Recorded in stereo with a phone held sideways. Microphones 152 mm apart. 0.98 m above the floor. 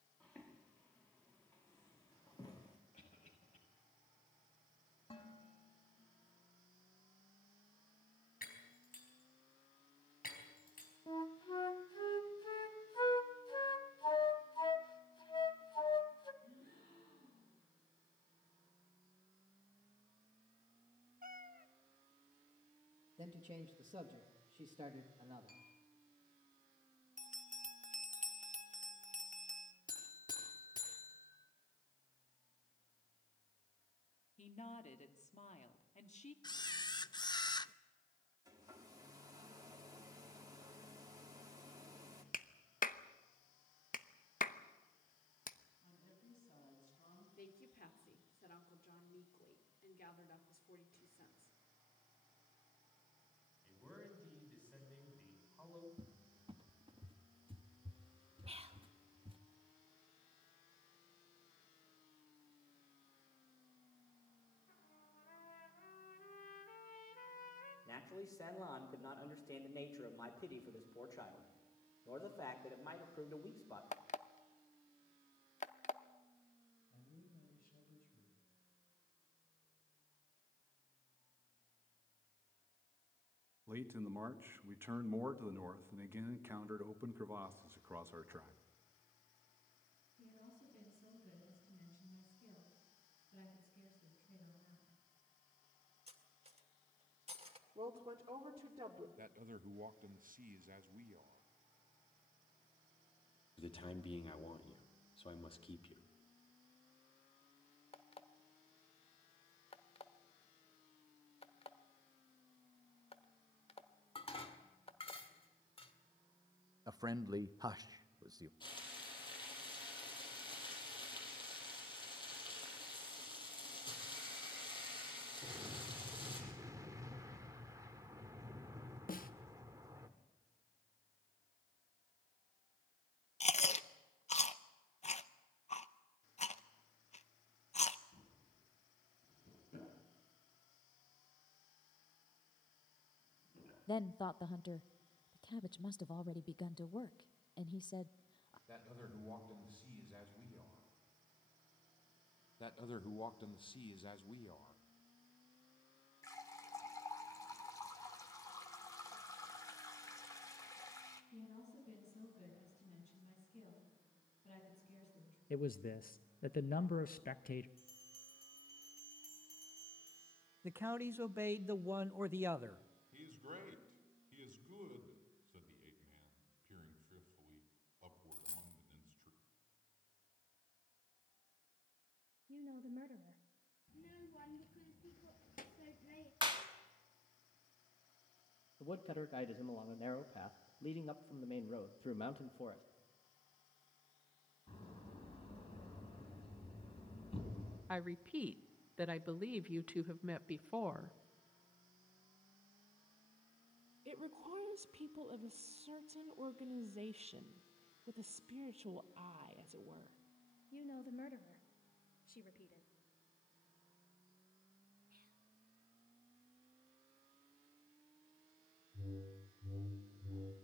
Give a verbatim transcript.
Then, to change the subject, she started another. He nodded and smiled, and she... On every side, strong... Thank you, Patsy, said Uncle John meekly, and gathered up his forty-two cents. They were indeed descending the hollow... Naturally, San Lan could not understand the nature of my pity for this poor child, nor the fact that it might have proved a weak spot. Every night shall be true. Late in the march, we turned more to the north and again encountered open crevasses across our track. He had also been so good as to mention my skill, but I could scarcely trade on that. Wilkes went over to Dublin. That other who walked on the seas as we are. For the time being, I want you, so I must keep you. A friendly hush was the... Then, thought the hunter, the cabbage must have already begun to work, and he said, That other who walked on the sea is as we are. That other who walked on the sea is as we are. He had also been so good as to mention my skill, but I could scarcely... It was this, that the number of spectators... The counties obeyed the one or the other. He is great. He is good, said the ape man, peering fearfully upward among the dense trees. You know the murderer. No one, because he got so late. The woodcutter guided him along a narrow path leading up from the main road through mountain forest. I repeat that I believe you two have met before. It requires people of a certain organization, with a spiritual eye, as it were. You know the murderer, she repeated.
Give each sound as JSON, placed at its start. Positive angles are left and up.
{"t": 0.2, "sound": "footsteps", "side_deg": 5, "distance_m": 5.0}
{"t": 2.9, "sound": "a cough", "side_deg": 55, "distance_m": 6.5}
{"t": 5.1, "sound": "dishes clattering", "side_deg": 40, "distance_m": 5.0}
{"t": 8.4, "sound": "breaking glass", "side_deg": 70, "distance_m": 4.5}
{"t": 11.1, "sound": "a flute", "side_deg": 30, "distance_m": 1.2}
{"t": 16.4, "sound": "a gasp", "side_deg": 85, "distance_m": 9.5}
{"t": 21.2, "sound": "a cat meowing", "side_deg": -70, "distance_m": 1.0}
{"t": 23.2, "sound": "a man speaking", "side_deg": -30, "distance_m": 1.8}
{"t": 25.5, "sound": "a bell", "side_deg": 65, "distance_m": 3.0}
{"t": 27.2, "sound": "a bell", "side_deg": -50, "distance_m": 1.3}
{"t": 29.9, "sound": "a buzzer", "side_deg": 30, "distance_m": 5.0}
{"t": 34.4, "sound": "a woman speaking", "side_deg": 50, "distance_m": 1.7}
{"t": 36.4, "sound": "a camera shutter", "side_deg": 30, "distance_m": 0.5}
{"t": 38.5, "sound": "a hair dryer", "side_deg": -25, "distance_m": 2.5}
{"t": 42.3, "sound": "a clap", "side_deg": 65, "distance_m": 1.0}
{"t": 45.8, "sound": "a woman speaking", "side_deg": 55, "distance_m": 7.0}
{"t": 47.4, "sound": "a woman speaking", "side_deg": 80, "distance_m": 3.0}
{"t": 53.6, "sound": "a man speaking", "side_deg": 10, "distance_m": 8.0}
{"t": 56.0, "sound": "a cupboard door", "side_deg": -35, "distance_m": 0.8}
{"t": 58.5, "sound": "whispering", "side_deg": -40, "distance_m": 1.8}
{"t": 64.7, "sound": "a trumpet", "side_deg": 70, "distance_m": 2.5}
{"t": 67.8, "sound": "a man speaking", "side_deg": 25, "distance_m": 3.5}
{"t": 73.9, "sound": "an alarm clock", "side_deg": 50, "distance_m": 0.7}
{"t": 76.9, "sound": "a man speaking", "side_deg": 75, "distance_m": 5.0}
{"t": 83.7, "sound": "a man speaking", "side_deg": -15, "distance_m": 1.4}
{"t": 90.2, "sound": "a woman speaking", "side_deg": 75, "distance_m": 8.5}
{"t": 96.1, "sound": "cutlery clinking", "side_deg": -40, "distance_m": 2.0}
{"t": 97.8, "sound": "a woman speaking", "side_deg": -35, "distance_m": 2.5}
{"t": 99.2, "sound": "a man speaking", "side_deg": -65, "distance_m": 0.9}
{"t": 103.6, "sound": "a man speaking", "side_deg": 35, "distance_m": 2.0}
{"t": 107.9, "sound": "an alarm clock", "side_deg": 40, "distance_m": 1.1}
{"t": 114.2, "sound": "dishes clattering", "side_deg": 40, "distance_m": 1.9}
{"t": 116.9, "sound": "a man speaking", "side_deg": -25, "distance_m": 0.6}
{"t": 118.6, "sound": "frying", "side_deg": 30, "distance_m": 5.0}
{"t": 125.4, "sound": "an explosion", "side_deg": -20, "distance_m": 1.4}
{"t": 129.1, "sound": "a snare drum", "side_deg": 70, "distance_m": 0.9}
{"t": 133.4, "sound": "chewing", "side_deg": 50, "distance_m": 0.7}
{"t": 138.1, "sound": "a drawer", "side_deg": 80, "distance_m": 6.5}
{"t": 143.9, "sound": "a woman speaking", "side_deg": 30, "distance_m": 0.5}
{"t": 148.7, "sound": "a man speaking", "side_deg": 10, "distance_m": 4.0}
{"t": 152.6, "sound": "a man speaking", "side_deg": 35, "distance_m": 0.9}
{"t": 156.2, "sound": "a running tap", "side_deg": 20, "distance_m": 1.7}
{"t": 161.3, "sound": "a woman speaking", "side_deg": 50, "distance_m": 9.5}
{"t": 165.5, "sound": "a man speaking", "side_deg": 70, "distance_m": 0.6}
{"t": 167.8, "sound": "a bell", "side_deg": 85, "distance_m": 8.0}
{"t": 170.6, "sound": "a man speaking", "side_deg": -15, "distance_m": 0.5}
{"t": 173.1, "sound": "a man speaking", "side_deg": -60, "distance_m": 2.5}
{"t": 178.3, "sound": "a dropped coin", "side_deg": 5, "distance_m": 1.1}
{"t": 182.5, "sound": "a woman speaking", "side_deg": -65, "distance_m": 0.9}
{"t": 183.9, "sound": "a child speaking", "side_deg": 60, "distance_m": 1.4}
{"t": 186.4, "sound": "a clap", "side_deg": -30, "distance_m": 1.8}
{"t": 188.8, "sound": "a man speaking", "side_deg": 40, "distance_m": 0.9}
{"t": 194.7, "sound": "a door slam", "side_deg": 40, "distance_m": 6.0}
{"t": 197.9, "sound": "a woman speaking", "side_deg": -10, "distance_m": 0.6}
{"t": 204.1, "sound": "a woman speaking", "side_deg": -45, "distance_m": 0.8}
{"t": 210.7, "sound": "a woman speaking", "side_deg": 70, "distance_m": 1.3}
{"t": 215.1, "sound": "whispering", "side_deg": -75, "distance_m": 1.8}
{"t": 218.9, "sound": "a whoosh", "side_deg": -45, "distance_m": 2.5}